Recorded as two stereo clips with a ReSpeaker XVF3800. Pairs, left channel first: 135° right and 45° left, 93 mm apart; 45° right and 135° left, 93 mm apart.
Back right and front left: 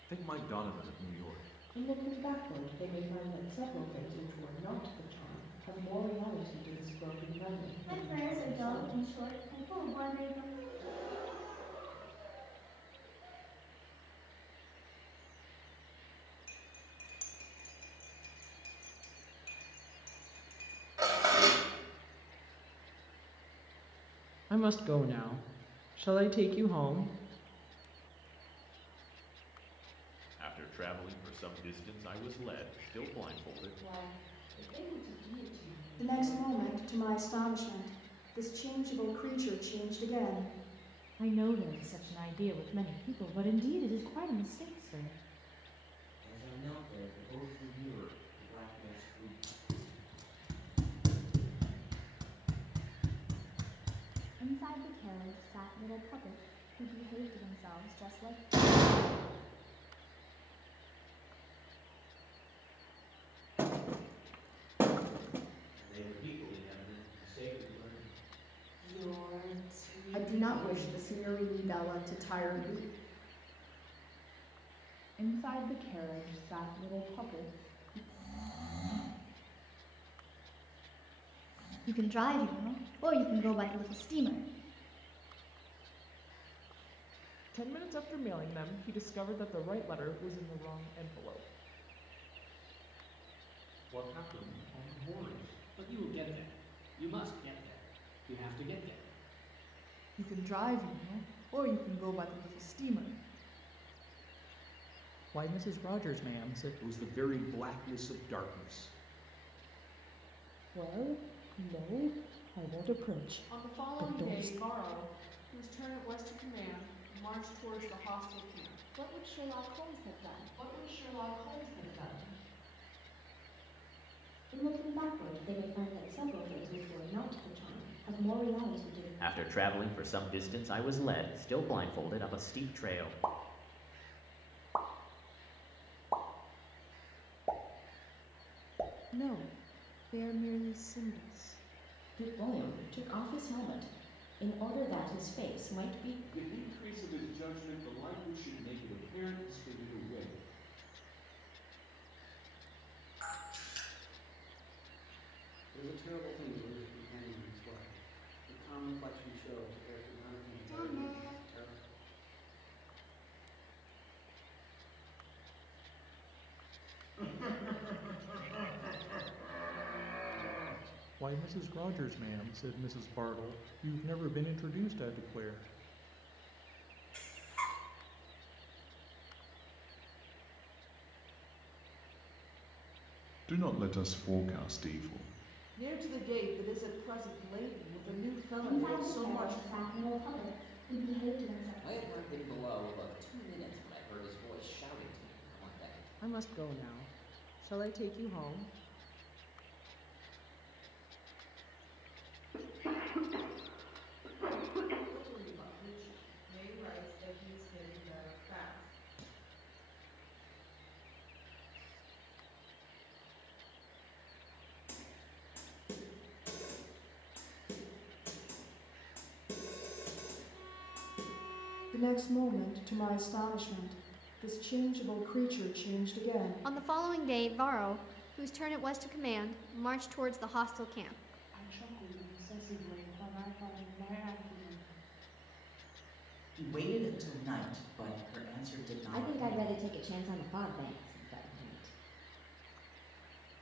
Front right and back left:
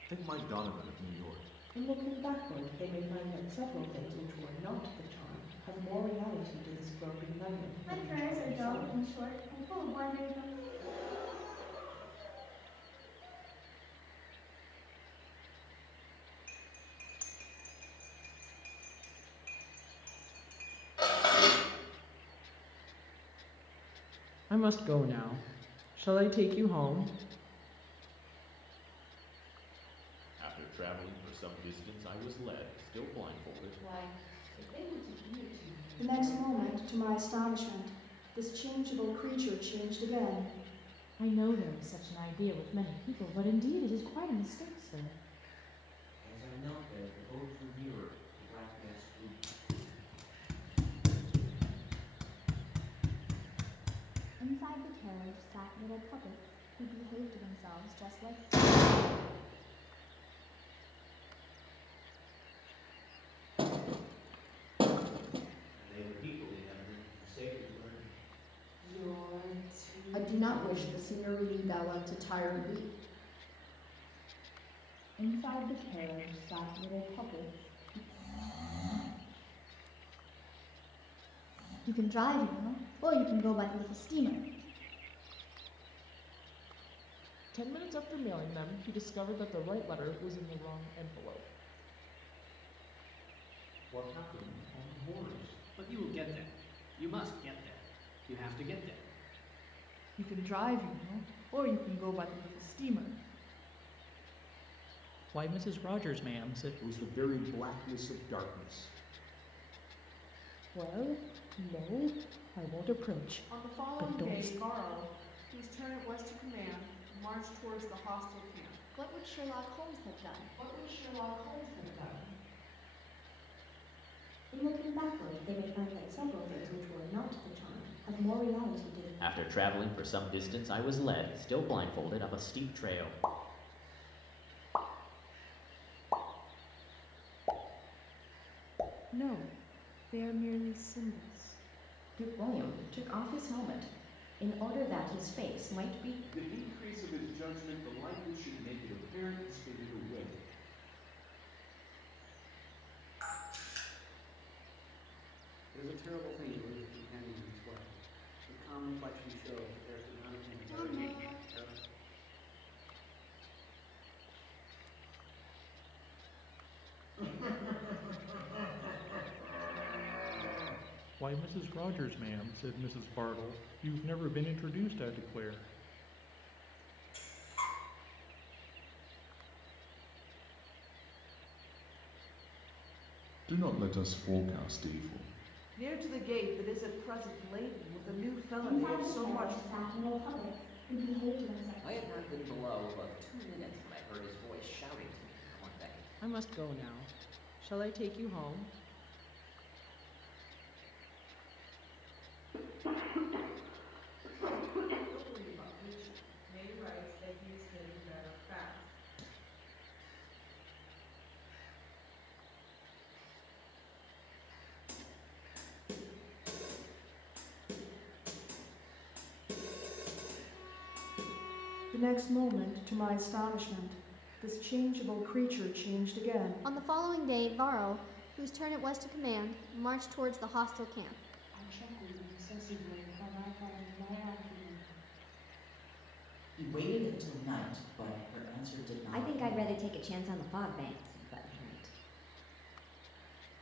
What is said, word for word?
Think Mike Donovan of New York. In looking back on it, they may find that several things which were not the charm have more reality to this broken memory than Hi the Claire, is charm a dog itself. in short and full of wonder from I must go now. Shall I take you home? After traveling for some distance, I was led, still blindfolded. Why, if they were to guillotine you. The next or... moment, to my astonishment, this changeable creature changed again. I know there is such an idea with many people, but indeed it is quite a mistake, sir. As I knelt there, the boat drew nearer. The black mass grew. Inside the carriage sat little puppets who behaved themselves just like... And they were equally evident in the sacred word, You're too... I do not wish the Signorini Bella to tire me. Inside the carriage sat little puppets. You can drive, you know, or you can go by the little steamer. Ten minutes after mailing them, he discovered that the right letter was in the wrong envelope. What happened on the boards? But you will get there. You must get there. You have to get there. You can drive, you know, or you can go by the little steamer. Why, Missus Rogers, ma'am, said... It was the very blackness of darkness. Well, no, I won't approach. On the following day, Varro, whose turn it was to command, marched towards the hostile camp. What would Sherlock Holmes have done? What would Sherlock Holmes have done? In looking backward, they may find that several things which were not the charm have more reality to the... After traveling for some distance, I was led, still blindfolded, up a steep trail. No, they are merely symbols. Duke William took off his helmet in order that his face might be... The increase of his judgment, the light which should make it apparent, has faded away. It is a terrible thing to lose a companion in this way, but calm reflection shows that there could not have been a better mate. Eric? Why, Missus Rogers, ma'am, said Missus Bartle, you've never been introduced, I declare. Do not let us forecast evil. Near to the gate that is at present laden with a new felony of so much... sat little puppets who behaved themselves... I had not been below above two minutes when I heard his voice shouting to me to come on deck again. I must go now. Shall I take you home? Don't worry about Richard. May writes that he is getting better fast. The next moment, to my astonishment, this changeable creature changed again. On the following day, Varro, whose turn it was to command, marched towards the hostile camp. I chuckled excessively when I thought of my acumen. He waited until night, but her answer did not... I think I'd rather take a chance on the fog banks, but night.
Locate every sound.
0.1 s a man speaking: 170° left, 1.0 m
1.8 s a woman speaking: 125° right, 1.9 m
7.9 s a woman speaking: 60° left, 4.5 m
10.5 s a gasp: 80° left, 4.5 m
16.5 s cutlery clinking: 120° right, 1.9 m
21.0 s dishes clattering: 5° right, 1.1 m
24.5 s a woman speaking: 100° left, 0.7 m
30.4 s a man speaking: 150° left, 0.9 m
33.8 s a woman speaking: 45° left, 3 m
36.0 s a woman speaking: 175° left, 1.6 m
41.2 s a woman speaking: 15° right, 0.6 m
46.2 s a man speaking: 45° left, 3.5 m
49.4 s tape being pulled: 55° left, 1.0 m
54.4 s a woman speaking: 100° left, 0.8 m
58.5 s a gunshot: 10° left, 2 m
63.6 s a thud: 115° left, 0.6 m
65.8 s a man speaking: 50° left, 3 m
68.8 s a woman speaking: 105° left, 2.5 m
70.1 s a woman speaking: 80° right, 1.4 m
75.2 s a woman speaking: 30° right, 1.4 m
78.1 s snoring: 55° left, 4 m
81.9 s a woman speaking: 55° right, 0.7 m
87.5 s a woman speaking: 75° right, 0.6 m
93.9 s a man speaking: 30° right, 1.9 m
95.8 s a man speaking: 50° left, 1.6 m
100.2 s a woman speaking: 75° left, 0.8 m
105.3 s a man speaking: 125° right, 0.6 m
106.8 s a man speaking: 55° right, 0.9 m
110.8 s a woman speaking: 30° left, 0.7 m
113.5 s a woman speaking: 170° right, 1.5 m
119.0 s a woman speaking: 45° left, 1.5 m
120.6 s a woman speaking: 125° left, 3.5 m
124.5 s a woman speaking: 85° left, 2.5 m
129.2 s a man speaking: 75° right, 0.9 m
133.2 s a pop: 20° left, 0.7 m
139.1 s a woman speaking: 100° right, 0.7 m
142.2 s a woman speaking: 150° right, 1.4 m
146.2 s a man speaking: 110° right, 2 m
153.2 s a camera shutter: 75° left, 4.5 m
155.7 s a man speaking: 165° right, 1.8 m
160.7 s a woman speaking: 80° right, 1.5 m
167.2 s laughter: 140° left, 2.5 m
171.2 s a man speaking: 15° left, 0.6 m
177.1 s breathing: 55° right, 1.2 m
183.5 s a man speaking: 125° left, 0.8 m
185.8 s a woman speaking: 60° left, 1.5 m
188.6 s a woman speaking: 85° left, 4.5 m
191.8 s a man speaking: 120° right, 1.9 m
196.2 s a woman speaking: 120° right, 0.5 m
202.5 s a cough: 105° left, 1.9 m
205.1 s a woman speaking: 65° left, 4 m
209.2 s a crack: 110° left, 1.9 m
214.9 s a snare drum: 175° right, 1.1 m
220.5 s a violin: 5° left, 2 m
221.9 s a woman speaking: 155° right, 1.2 m
226.6 s a woman speaking: 135° left, 0.5 m
231.5 s a woman speaking: 115° left, 1.7 m
236.6 s a man speaking: 45° right, 2.5 m
239.1 s a woman speaking: 50° left, 0.8 m